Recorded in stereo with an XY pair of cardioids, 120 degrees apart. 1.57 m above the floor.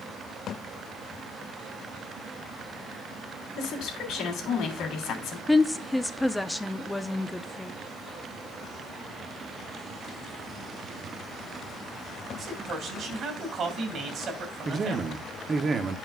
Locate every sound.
3.6 s a woman speaking: 70° left, 3 m
5.5 s a woman speaking: 5° left, 0.7 m
12.4 s a man speaking: 50° right, 2 m
14.7 s a man speaking: 35° right, 0.9 m